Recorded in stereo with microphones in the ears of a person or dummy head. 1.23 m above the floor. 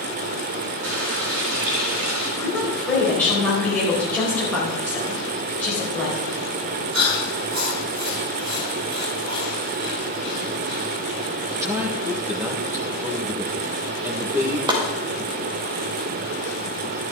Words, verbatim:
I'm afraid I shall not be able to justify myself, she said lightly. Try to put the knife on the bed, and the baby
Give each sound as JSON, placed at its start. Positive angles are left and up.
{"t": 0.8, "sound": "a running tap", "side_deg": -70, "distance_m": 1.6}
{"t": 2.4, "sound": "a woman speaking", "side_deg": 10, "distance_m": 4.5}
{"t": 6.9, "sound": "chewing", "side_deg": -70, "distance_m": 5.0}
{"t": 11.5, "sound": "a man speaking", "side_deg": -15, "distance_m": 1.0}
{"t": 14.7, "sound": "chopping", "side_deg": -25, "distance_m": 1.8}